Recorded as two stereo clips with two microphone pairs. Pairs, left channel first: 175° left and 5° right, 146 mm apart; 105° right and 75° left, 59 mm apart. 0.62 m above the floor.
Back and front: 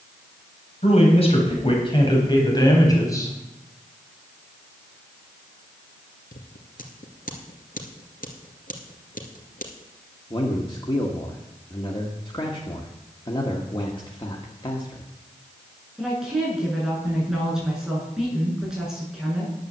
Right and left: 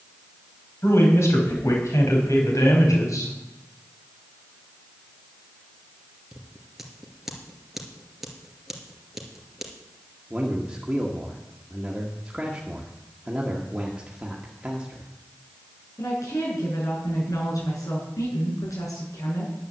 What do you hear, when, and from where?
0.8 s a man speaking: 150° right, 4 m; by 3.3 s 120° right, 4.5 m
6.3 s scissors: 160° left, 2 m
10.3 s a man speaking: 135° left, 1.4 m
16.0 s a woman speaking: 95° right, 6.5 m